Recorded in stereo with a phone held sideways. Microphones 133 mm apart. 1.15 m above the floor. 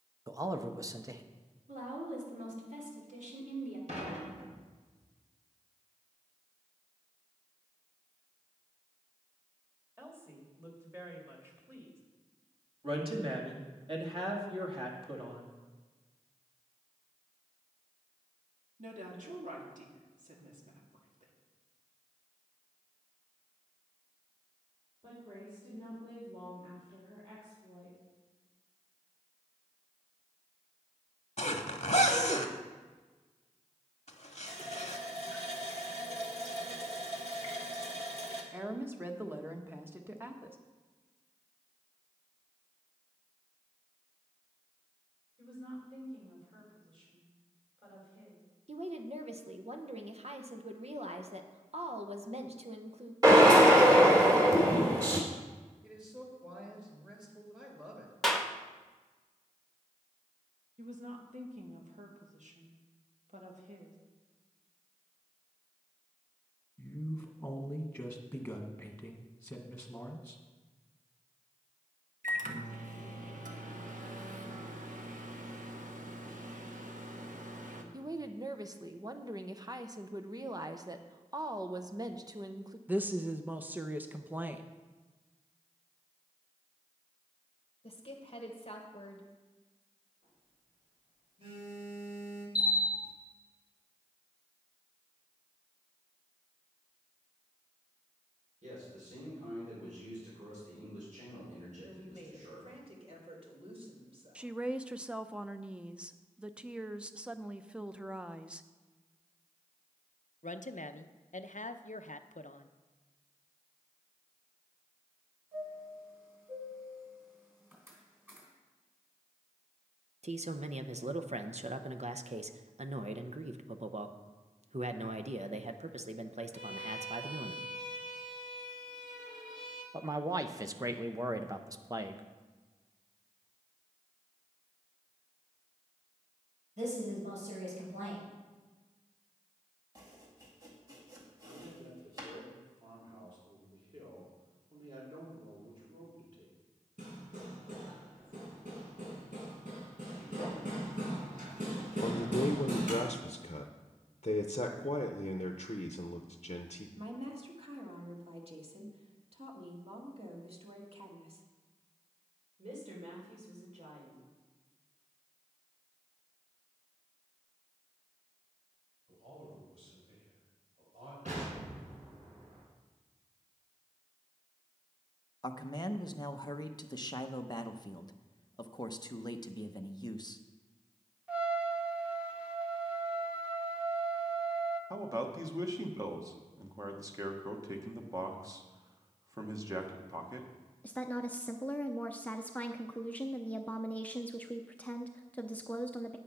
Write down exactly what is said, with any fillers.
So Oliver was sent to. Pulao is the most festive dish in India. Elsie looked very much pleased. Run to Mammy and have your hat put on. No doubt you're right, dear, said Miss Mappworth. But Grace did not live long after her exploit. Aramis read the letter and passed it to Athos. He was not thinking of her position, but of his. He waited nervously, wondering if Hyacinth would realize that all was meant to include. It is so quiet and restful that I love it. He was not thinking of her position, but of his. You've only just begun painting, said Miss Lawrence. He waited nervously, wondering if Hyacinth would realize that all was meant to include. This is his most serious complaint. The skiff headed southward. Yes, the same kind that was used to cross the English Channel, interjected Mister made Sharp. A frantic effort to loosen himself. She raised herself on her knees. The tears suddenly filled her eyes. Run to Mammy and have your hat put on. See so many of his little friends shut up in a glass case, annoyed and grieved Popopo, who had no idea they had purposely been placed upon the hats by the villain. But my wife is greatly worried about this plague. This is his most serious complaint. We went to certain farmhouse over the hill, only I don't know which road to take. On the day when the grass was cut, they had sat quietly in their trees and looked genteel. My master Chiron, replied Jason, taught me long ago the story of Cadmus. Mister Matthews was a giant. So Oliver was sent to him. Odd. Our command was now hurried to the Shiloh battlefield, of course too late to be of any use. How about these wishing pillows? Inquired the Scarecrow, taking the box from his jacket pocket. Is that not a simpler and more satisfying conclusion than the abominations which we pretend to have disclosed on the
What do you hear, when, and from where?
0.3 s a man speaking: 25° right (ahead or behind), 0.8 m
1.7 s a woman speaking: 75° right (ahead or behind), 3 m
3.9 s dishes clattering: 60° right (ahead or behind), 3.5 m
10.0 s a woman speaking: 20° right (ahead or behind), 2.5 m
12.8 s a woman speaking: 40° right (ahead or behind), 2.5 m
18.8 s a woman speaking: 75° right (ahead or behind), 2.5 m
25.0 s a woman speaking: 45° right (ahead or behind), 4 m
31.4 s a zipper: 60° left (ahead or behind), 1.0 m
34.5 s a running tap: 50° right (ahead or behind), 1.8 m
38.5 s a woman speaking: 15° right (ahead or behind), 1.1 m
45.4 s a woman speaking: 40° right (ahead or behind), 6 m
48.7 s a woman speaking: 55° right (ahead or behind), 0.9 m
53.2 s a drill: 30° right (ahead or behind), 3 m
55.8 s a man speaking: 10° right (ahead or behind), 2 m
58.2 s a clap: centre (ahead or behind), 1.1 m
60.8 s a woman speaking: 65° right (ahead or behind), 1.7 m
66.8 s a man speaking: 10° left (ahead or behind), 1.4 m
72.2 s a microwave: 75° right (ahead or behind), 1.2 m
77.9 s a woman speaking: 30° right (ahead or behind), 0.7 m
82.9 s a woman speaking: 15° right (ahead or behind), 0.6 m
87.8 s a woman speaking: 45° left (ahead or behind), 1.3 m
90.2 s a phone buzzing: 50° right (ahead or behind), 4.5 m
92.5 s a bell: 50° right (ahead or behind), 3 m
98.6 s a man speaking: 70° right (ahead or behind), 5 m
101.8 s a woman speaking: 45° right (ahead or behind), 3.5 m
104.3 s a woman speaking: 10° right (ahead or behind), 0.6 m
110.4 s a woman speaking: 70° left (ahead or behind), 0.5 m
115.5 s a chime: 15° right (ahead or behind), 3 m
120.2 s a man speaking: 55° right (ahead or behind), 0.7 m
126.5 s a violin: 35° right (ahead or behind), 1.7 m
129.9 s a man speaking: 25° right (ahead or behind), 0.7 m
136.8 s a woman speaking: 65° right (ahead or behind), 5 m
139.9 s chopping: 30° right (ahead or behind), 2.5 m
141.4 s a man speaking: 40° right (ahead or behind), 3.5 m
147.0 s hammering: 80° right, 5 m
152.0 s a man speaking: 50° left (ahead or behind), 0.7 m
157.0 s a woman speaking: 50° right (ahead or behind), 1.8 m
162.6 s a woman speaking: 60° right (ahead or behind), 3.5 m
169.1 s a man speaking: 50° right (ahead or behind), 5.5 m
171.2 s an explosion: 60° right (ahead or behind), 5.5 m
175.4 s a man speaking: 30° left (ahead or behind), 0.7 m
181.3 s a trumpet: 10° right (ahead or behind), 0.8 m
184.9 s a man speaking: 25° right (ahead or behind), 1.2 m
190.8 s a woman speaking: 10° left (ahead or behind), 0.6 m